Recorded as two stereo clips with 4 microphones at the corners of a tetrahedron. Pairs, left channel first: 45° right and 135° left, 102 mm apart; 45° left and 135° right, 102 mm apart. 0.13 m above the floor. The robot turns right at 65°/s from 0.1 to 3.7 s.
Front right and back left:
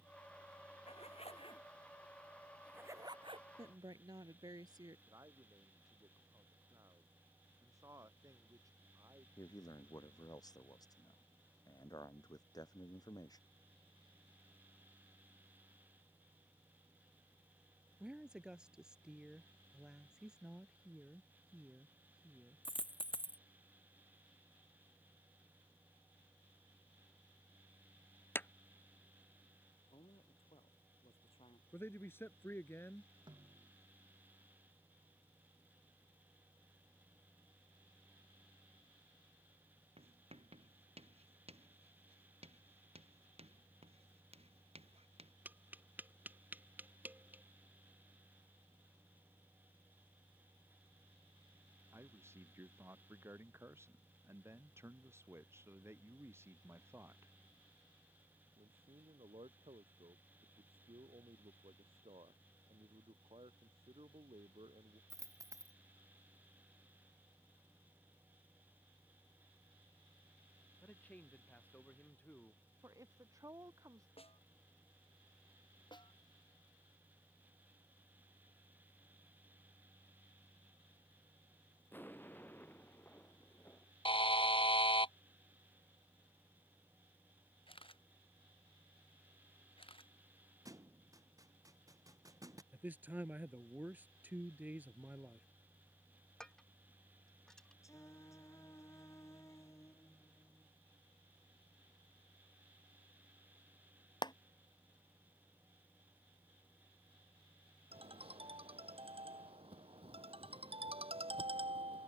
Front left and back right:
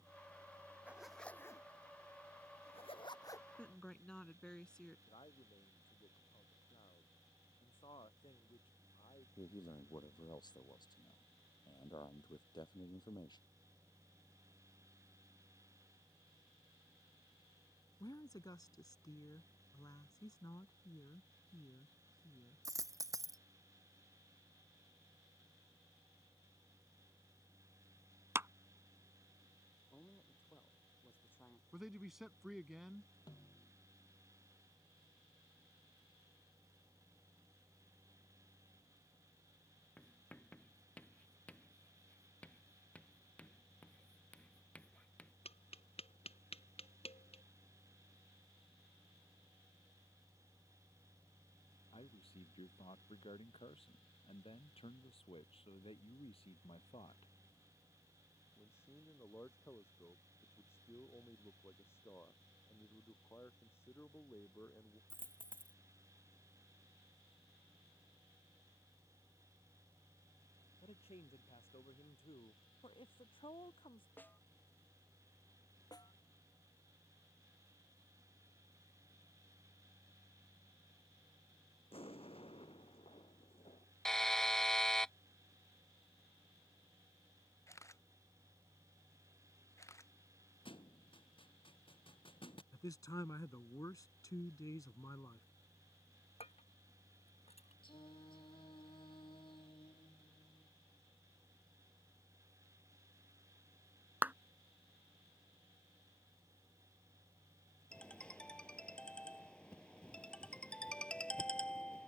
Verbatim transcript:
Clinton Bright nodded, very serious. I remained to look upon the cloud and saw a thing which I... Here he learned whatever else there was to know, and armed with definite information. Where is Augustus, dear? Alas, he's not here, here, here. Only at the twelfth was the triumph. Were they to be set free again? I received your thought regarding Carson, and then turned the switch so that you received my thought. When seen in a large telescope, it would still only look like a star, and it would require considerable labor and work. But a change had passed over him too. For if the troll comes... This time I had the worst two days of my life.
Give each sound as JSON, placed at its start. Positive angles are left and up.
{"t": 0.9, "sound": "a zipper", "azimuth_deg": -60}
{"t": 3.6, "sound": "a woman speaking", "azimuth_deg": 115}
{"t": 5.1, "sound": "a man speaking", "azimuth_deg": 75}
{"t": 9.4, "sound": "a man speaking", "azimuth_deg": 5}
{"t": 18.0, "sound": "a woman speaking", "azimuth_deg": 55}
{"t": 22.6, "sound": "a dropped coin", "azimuth_deg": -80}
{"t": 28.4, "sound": "a clap", "azimuth_deg": -95}
{"t": 29.9, "sound": "a man speaking", "azimuth_deg": -25}
{"t": 31.7, "sound": "a man speaking", "azimuth_deg": -55}
{"t": 33.3, "sound": "a snare drum", "azimuth_deg": 90}
{"t": 40.0, "sound": "writing", "azimuth_deg": 125}
{"t": 45.5, "sound": "tapping", "azimuth_deg": 60}
{"t": 51.9, "sound": "a man speaking", "azimuth_deg": 70}
{"t": 58.6, "sound": "a man speaking", "azimuth_deg": 110}
{"t": 65.1, "sound": "a dropped coin", "azimuth_deg": -170}
{"t": 70.8, "sound": "a man speaking", "azimuth_deg": 30}
{"t": 72.8, "sound": "a woman speaking", "azimuth_deg": 75}
{"t": 74.2, "sound": "a snare drum", "azimuth_deg": -25}
{"t": 75.9, "sound": "a snare drum", "azimuth_deg": -5}
{"t": 81.9, "sound": "an explosion", "azimuth_deg": 25}
{"t": 84.0, "sound": "a buzzer", "azimuth_deg": -40}
{"t": 87.7, "sound": "a camera shutter", "azimuth_deg": -15}
{"t": 90.7, "sound": "a thud", "azimuth_deg": 80}
{"t": 92.7, "sound": "a man speaking", "azimuth_deg": 70}
{"t": 96.4, "sound": "dishes clattering", "azimuth_deg": 40}
{"t": 97.8, "sound": "singing", "azimuth_deg": 15}
{"t": 104.2, "sound": "a clap", "azimuth_deg": -65}
{"t": 107.9, "sound": "a ringtone", "azimuth_deg": 125}